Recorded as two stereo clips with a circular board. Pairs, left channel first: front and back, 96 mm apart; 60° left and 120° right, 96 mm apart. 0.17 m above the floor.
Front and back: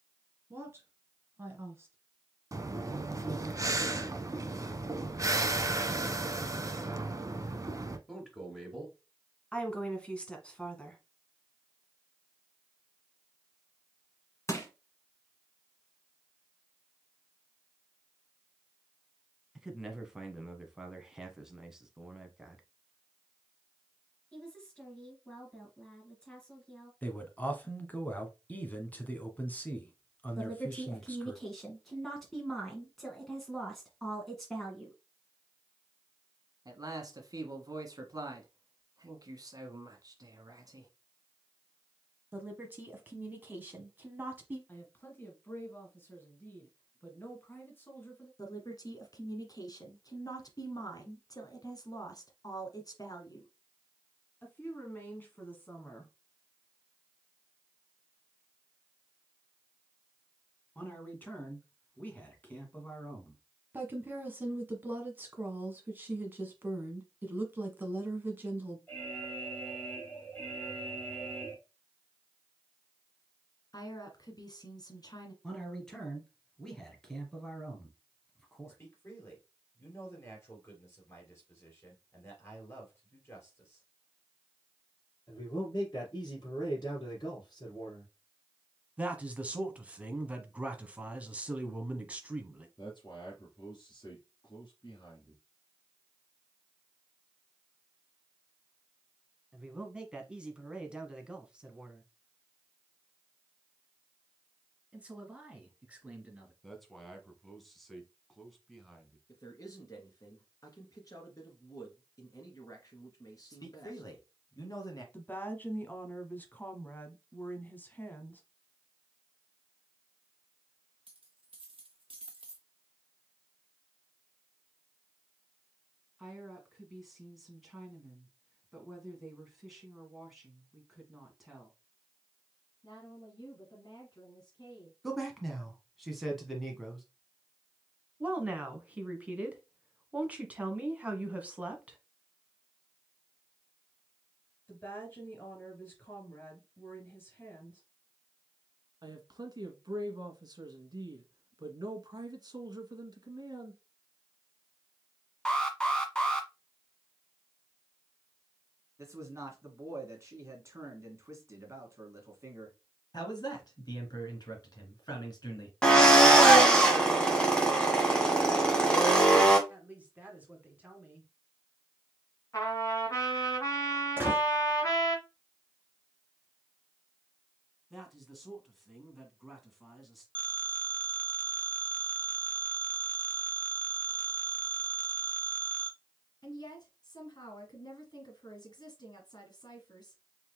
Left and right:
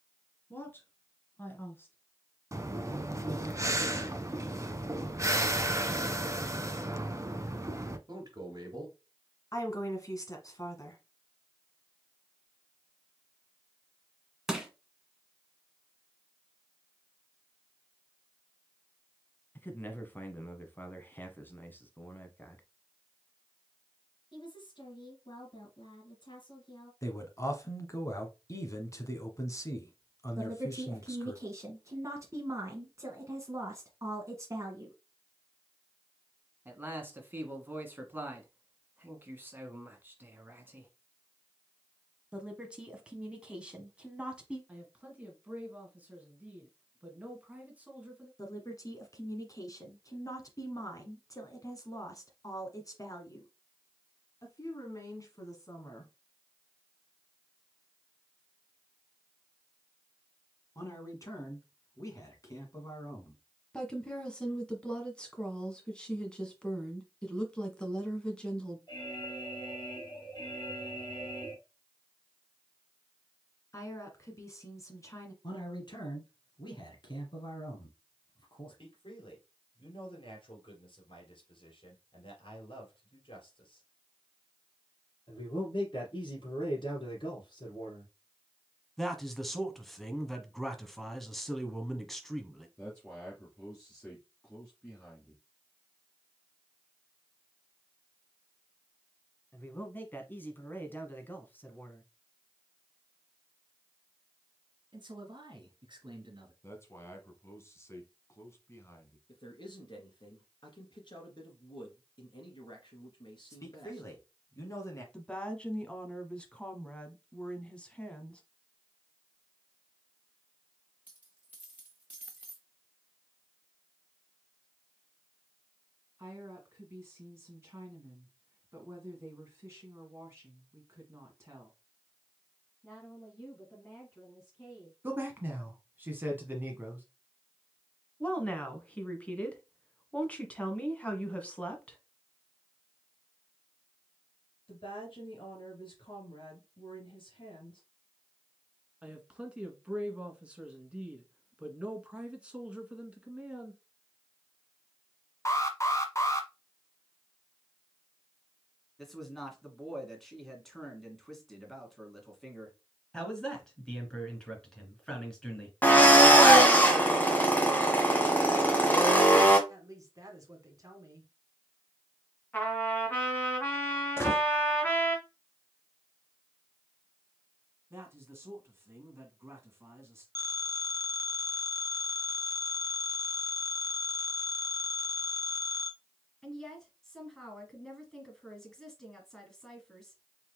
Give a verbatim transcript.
What? I asked. Don't go, Mabel. I am going a few steps farther. I could never find another father half as nice as the one I've got. He was a sturdy, well-built lad with tasseled yellow. They would often go out even to the open sea on the their liberty fishing of communication excur- cannot be mine till it has lost all its value. At last a feeble voice replied, "Thank you so much, dear Ratty." The liberty of communication cannot be... I have plenty of brave officers indeed, but no private soldier for the... The liberty of communication cannot be mine till it has lost all its value. A few remained for the summer. On our return, we had a camp of our own. By comparison with the blotted scrawls which she had just burned, it looked like the letter of a gentle... Higher up could be seen some china. On our return, we had a camp of our own. Of course. Speak freely. You know the natural goodness of my disposition, and that I love to do justice. And we won't make that easy parade down to the Gulf, said Warner. That is the sort of thing that gratifies a silly woman extremely. That's why I propose to stay close behind it. And we won't make that easy parade down to the Gulf, said Warner. And so have I, exclaimed another. That's why I propose to stay close behind it. If there isn't anything, I can pitch out a bit of wood in any direction which may seem Speak best. freely. You know the neck. The badge and the honor of his comrade were in his hands. Higher up could be seen some Chinamen, but whether they were fishing or washing, we could not tell. Not only you, but the magter in this cave. Go back now, she said to the Negroes. Well now, he repeated, won't you tell me how you have slept? The badge and the honor of his comrade were in his hands. I have plenty of brave officers indeed, but no private soldier for them to command. This was not the boy that she had turned and twisted about her little finger. How was that? The Emperor interrupted him, frowning sternly. At least that is what they tell me. That is the sort of thing that gratifies us. And yet, somehow I could never think of her as existing outside of ciphers.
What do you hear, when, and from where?
0.5 s a woman speaking: 125° left, 1.9 m
2.5 s breathing: 155° right, 0.7 m
8.1 s a man speaking: 95° right, 2 m
9.5 s a woman speaking: 70° left, 1.4 m
14.5 s crushing: 35° right, 1.4 m
19.6 s a man speaking: 100° left, 1.1 m
24.3 s a woman speaking: 75° left, 2.5 m
27.0 s a man speaking: 60° left, 1.1 m
30.4 s a woman speaking: 85° right, 1.4 m
36.6 s a man speaking: 175° right, 1.5 m
42.3 s a woman speaking: straight behind, 1.1 m
44.7 s a man speaking: 55° right, 1.6 m
48.4 s a woman speaking: 25° left, 1.4 m
54.4 s a woman speaking: 55° left, 1.3 m
60.8 s a man speaking: 60° left, 2 m
63.7 s a woman speaking: 130° left, 1.4 m
68.9 s an alarm: 70° left, 3.5 m
73.7 s a woman speaking: 20° left, 1.6 m
75.4 s a man speaking: 85° left, 2.5 m
78.7 s a man speaking: 60° left, 3 m
85.3 s a man speaking: 35° left, 2.5 m
89.0 s a man speaking: 140° left, 1.0 m
92.8 s a man speaking: 5° right, 2 m
99.5 s a man speaking: 110° left, 1.2 m
104.9 s a man speaking: 105° right, 2 m
106.6 s a man speaking: 90° left, 1.4 m
109.3 s a man speaking: 45° left, 2.5 m
113.5 s a man speaking: 20° left, 2 m
115.1 s a woman speaking: 5° left, 1.0 m
121.1 s a dropped coin: 165° left, 1.4 m
126.2 s a woman speaking: 95° right, 1.6 m
132.8 s a woman speaking: 15° left, 1.9 m
135.0 s a man speaking: 90° right, 1.2 m
138.2 s a woman speaking: 120° left, 1.3 m
144.7 s a woman speaking: 65° left, 3.5 m
149.0 s a man speaking: 165° left, 1.5 m
155.4 s an alarm: 75° left, 1.2 m
159.0 s a man speaking: 145° left, 1.7 m
163.1 s a man speaking: 20° right, 2.5 m
165.8 s a drill: 60° left, 1.6 m
169.7 s a woman speaking: 120° right, 1.9 m
172.5 s a trumpet: 5° left, 1.8 m
174.2 s a gunshot: 115° left, 1.4 m
177.9 s a man speaking: 90° right, 1.8 m
180.3 s a phone ringing: 70° left, 0.9 m
186.4 s a woman speaking: 25° right, 2.5 m